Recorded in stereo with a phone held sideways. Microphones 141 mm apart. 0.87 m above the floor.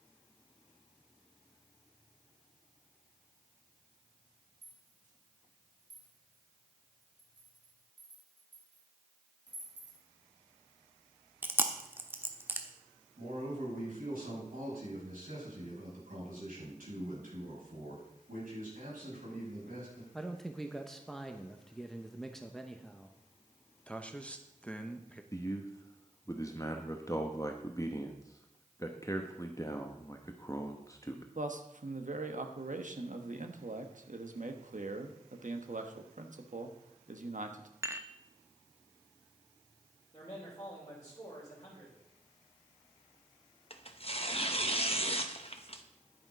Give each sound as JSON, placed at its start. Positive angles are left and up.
{"t": 4.6, "sound": "a rattle", "side_deg": -60, "distance_m": 2.5}
{"t": 11.4, "sound": "chewing", "side_deg": -15, "distance_m": 1.0}
{"t": 13.2, "sound": "a man speaking", "side_deg": -85, "distance_m": 6.0}
{"t": 20.1, "sound": "a man speaking", "side_deg": 5, "distance_m": 0.8}
{"t": 23.9, "sound": "a man speaking", "side_deg": 10, "distance_m": 0.8}
{"t": 25.3, "sound": "a man speaking", "side_deg": 25, "distance_m": 0.9}
{"t": 31.4, "sound": "a man speaking", "side_deg": -65, "distance_m": 1.2}
{"t": 37.8, "sound": "dishes clattering", "side_deg": -20, "distance_m": 0.7}
{"t": 40.1, "sound": "a man speaking", "side_deg": 25, "distance_m": 3.5}
{"t": 43.7, "sound": "tearing paper", "side_deg": 45, "distance_m": 0.8}